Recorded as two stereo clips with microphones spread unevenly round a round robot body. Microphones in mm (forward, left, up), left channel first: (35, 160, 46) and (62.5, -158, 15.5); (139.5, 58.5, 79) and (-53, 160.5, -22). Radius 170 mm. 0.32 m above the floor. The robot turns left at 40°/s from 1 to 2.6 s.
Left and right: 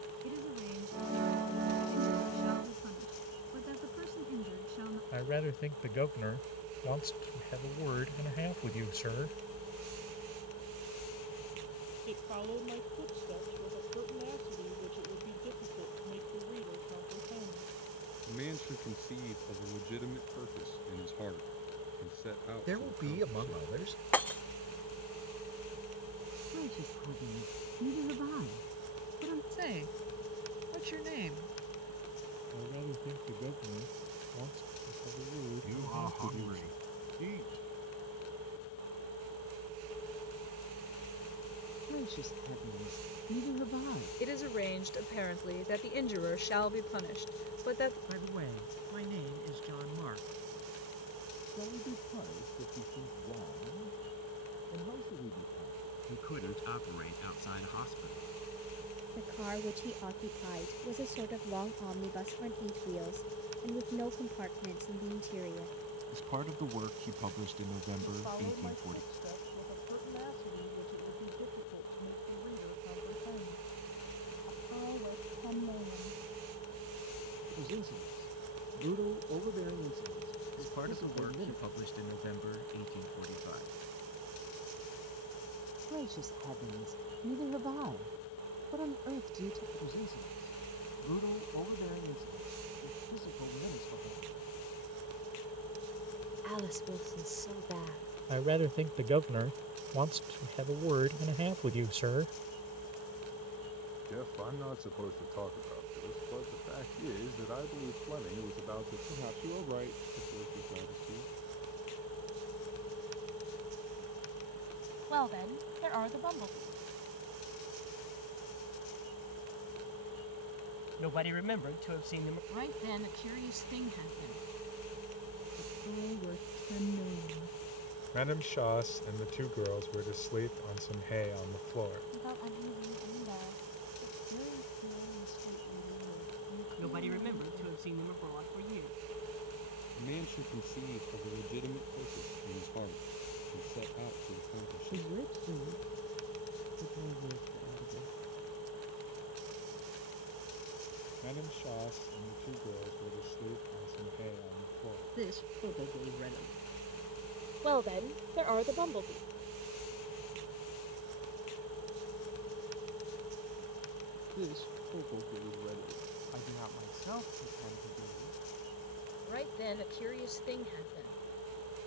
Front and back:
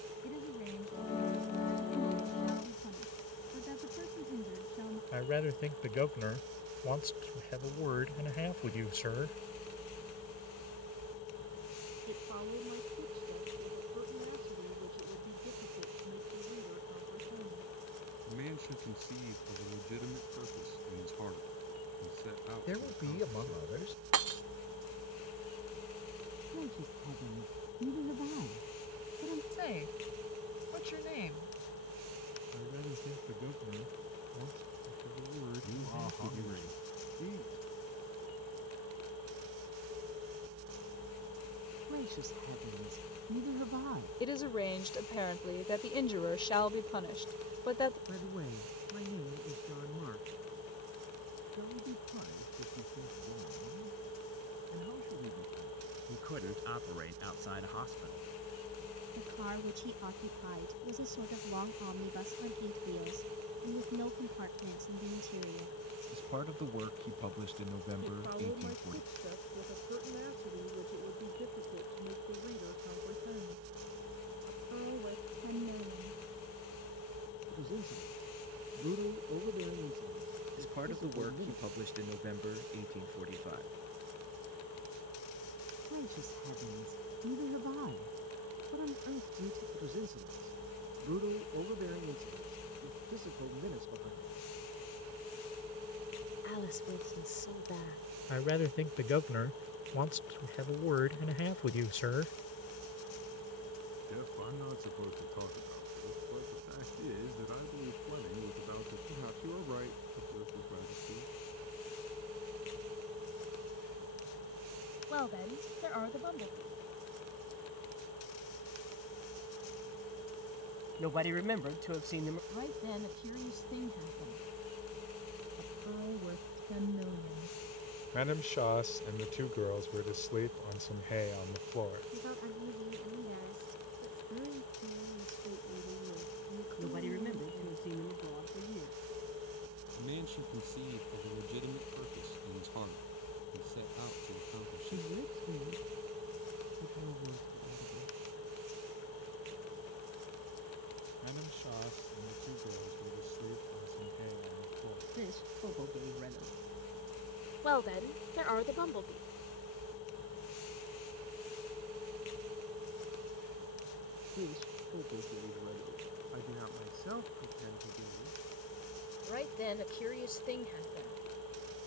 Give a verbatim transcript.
It is arranged that the shall be punished, but that the person injured shall not. I rather think the governor wants to have a word and a half with you, sir. It followed my footsteps with a pertinacity which it would be difficult to make the reader comprehend. A man should conceive of a legitimate purpose in his heart and set out. There will be, among others. Gracious heavens, neither have I. But I'm... Say, what's your name? I rather think the governor wants to have a word. You are hungry. Eat. Gracious heavens, neither have I. It is arranged, apparently, that the injurer shall be punished, but that... By the way, my name is John Mark. Shall we be punished if we think wrong? And how should we be punished? He couldn't operate outside a hospital. The car which he occupied was a sort of long omnibus on eight wheels, and with no compartments in the interior. As part of the work he published in November eighteen forty. It followed my footsteps with a pertinacity which it would be difficult to make the reader comprehend. A pearl worth ten million. It was insolence. Brutal, overbearing insolence. As part of the work he published in November eighteen forty-five. Gracious heavens, neither have I. What on earth do you take? It was insolence. Brutal, overbearing insolence, with physical menace behind it. Alice Wilson's so bad. I rather think the governor wants to have a word and a half with you, sir. Jeff, I'm not supposed to talk about this, but the fact is that I believe Fleming was about to... Perhaps you are right, observed His Majesty. Well then, there are the bumblebees. Nobody remembered to have seen them. Right then, a curious thing happened. A pearl worth ten million. Madame Schoss and the two girls were to sleep on some hay on the floor. He felt uneasy and embarrassed, but very cool and stately they moved in the clear Nobody remembered to have seen them abroad for years. A man should conceive of a legitimate purpose in his heart and set out to accomplish it. His lips moved, but no words were audible. Madame Schoss and the two girls were to sleep on some hay on the floor. This Hobo gave readily. Well then, there are the bumblebees. This Hobo gave readily. I do not myself pretend to gaze. Right then, a curious thing happened.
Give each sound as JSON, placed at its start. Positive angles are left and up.
{"t": 0.2, "sound": "a woman speaking", "azimuth_deg": -70}
{"t": 5.1, "sound": "a man speaking", "azimuth_deg": 35}
{"t": 12.1, "sound": "a woman speaking", "azimuth_deg": -155}
{"t": 18.3, "sound": "a man speaking", "azimuth_deg": -170}
{"t": 22.7, "sound": "a man speaking", "azimuth_deg": -85}
{"t": 24.1, "sound": "breaking glass", "azimuth_deg": 180}
{"t": 26.5, "sound": "a woman speaking", "azimuth_deg": -140}
{"t": 29.5, "sound": "a woman speaking", "azimuth_deg": -30}
{"t": 32.5, "sound": "a man speaking", "azimuth_deg": -160}
{"t": 35.6, "sound": "a man speaking", "azimuth_deg": -80}
{"t": 41.9, "sound": "a woman speaking", "azimuth_deg": 155}
{"t": 44.2, "sound": "a woman speaking", "azimuth_deg": 75}
{"t": 48.1, "sound": "a man speaking", "azimuth_deg": -115}
{"t": 51.6, "sound": "a man speaking", "azimuth_deg": 170}
{"t": 56.1, "sound": "a man speaking", "azimuth_deg": 150}
{"t": 59.2, "sound": "a woman speaking", "azimuth_deg": -170}
{"t": 66.1, "sound": "a man speaking", "azimuth_deg": -155}
{"t": 68.0, "sound": "a woman speaking", "azimuth_deg": 120}
{"t": 74.5, "sound": "a woman speaking", "azimuth_deg": 130}
{"t": 77.5, "sound": "a man speaking", "azimuth_deg": -150}
{"t": 80.6, "sound": "a man speaking", "azimuth_deg": 110}
{"t": 85.9, "sound": "a woman speaking", "azimuth_deg": -165}
{"t": 89.7, "sound": "a man speaking", "azimuth_deg": 130}
{"t": 96.4, "sound": "a woman speaking", "azimuth_deg": -10}
{"t": 98.3, "sound": "a man speaking", "azimuth_deg": -50}
{"t": 104.1, "sound": "a man speaking", "azimuth_deg": -175}
{"t": 109.1, "sound": "a man speaking", "azimuth_deg": -155}
{"t": 115.1, "sound": "a woman speaking", "azimuth_deg": -85}
{"t": 121.0, "sound": "a man speaking", "azimuth_deg": 95}
{"t": 122.5, "sound": "a woman speaking", "azimuth_deg": -115}
{"t": 125.6, "sound": "a woman speaking", "azimuth_deg": 160}
{"t": 128.1, "sound": "a man speaking", "azimuth_deg": 50}
{"t": 132.1, "sound": "a woman speaking", "azimuth_deg": 130}
{"t": 134.3, "sound": "a woman speaking", "azimuth_deg": 125}
{"t": 136.8, "sound": "a man speaking", "azimuth_deg": -95}
{"t": 140.0, "sound": "a man speaking", "azimuth_deg": 160}
{"t": 144.9, "sound": "a woman speaking", "azimuth_deg": -155}
{"t": 151.2, "sound": "a man speaking", "azimuth_deg": 170}
{"t": 155.2, "sound": "a man speaking", "azimuth_deg": -155}
{"t": 157.6, "sound": "a woman speaking", "azimuth_deg": -45}
{"t": 164.4, "sound": "a man speaking", "azimuth_deg": -150}
{"t": 166.3, "sound": "a man speaking", "azimuth_deg": 130}
{"t": 169.3, "sound": "a woman speaking", "azimuth_deg": 40}